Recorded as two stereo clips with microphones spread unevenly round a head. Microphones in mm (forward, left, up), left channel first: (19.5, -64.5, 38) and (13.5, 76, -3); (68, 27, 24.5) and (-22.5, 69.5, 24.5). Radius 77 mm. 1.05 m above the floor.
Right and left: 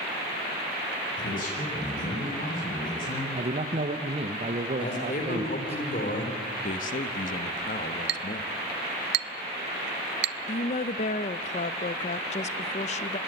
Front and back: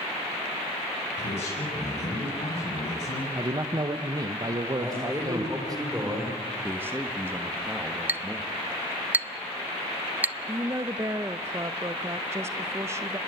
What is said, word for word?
I do not know what you mean by your words. I will open the door. They say he's on the prowl once more. You know the burial club broke up just before she died.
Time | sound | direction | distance
1.2 | a man speaking | 60° right | 9 m
3.3 | a man speaking | 110° left | 1.3 m
4.8 | a man speaking | 130° right | 4.5 m
6.6 | a man speaking | 130° right | 1.3 m
8.1 | a clink | 80° left | 0.6 m
10.5 | a woman speaking | 140° right | 0.8 m